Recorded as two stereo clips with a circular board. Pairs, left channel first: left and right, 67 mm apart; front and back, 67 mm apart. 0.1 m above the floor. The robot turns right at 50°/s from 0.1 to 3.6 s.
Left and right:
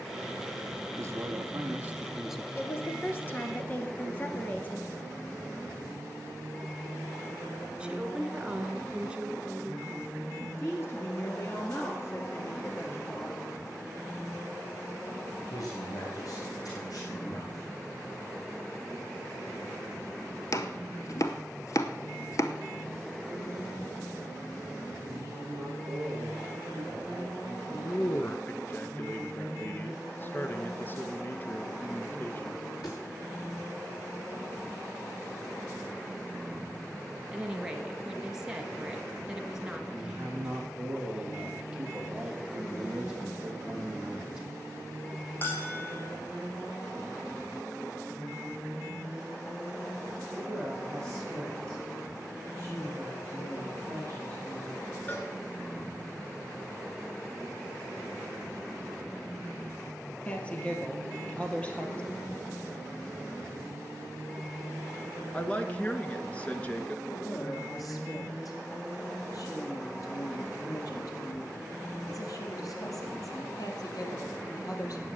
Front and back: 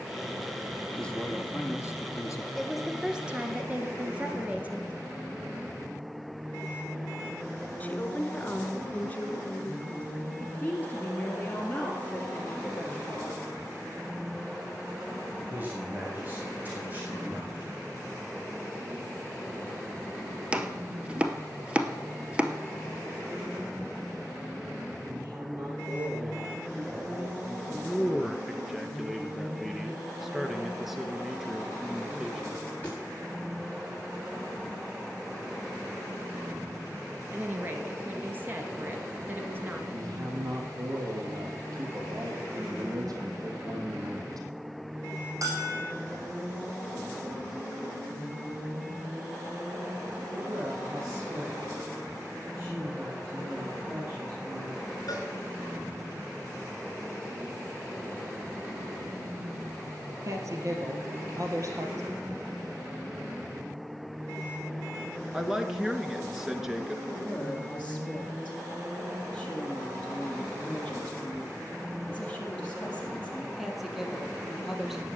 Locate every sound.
1.0 s a man speaking: 75° right, 1.8 m; by 2.5 s 5° right, 1.8 m
2.5 s a woman speaking: 80° left, 1.6 m; by 4.9 s 130° left, 1.6 m
7.8 s a woman speaking: 35° right, 1.3 m
10.4 s a woman speaking: 55° left, 2.5 m
15.5 s a man speaking: 115° left, 4 m
20.5 s chopping: 110° left, 1.0 m
25.1 s a man speaking: 130° right, 8 m
27.7 s a man speaking: 95° left, 1.2 m
32.8 s a thud: 65° left, 4.5 m
37.3 s a woman speaking: 160° right, 1.5 m
39.9 s a man speaking: 165° right, 4.5 m
45.4 s a bell: 145° left, 4.5 m
50.3 s a woman speaking: 140° right, 8 m
55.1 s a cowbell: 30° left, 3 m
60.2 s a woman speaking: 160° left, 3 m
65.3 s a woman speaking: 110° left, 1.2 m
67.0 s a woman speaking: 65° left, 3.5 m
73.6 s a woman speaking: 95° left, 2.5 m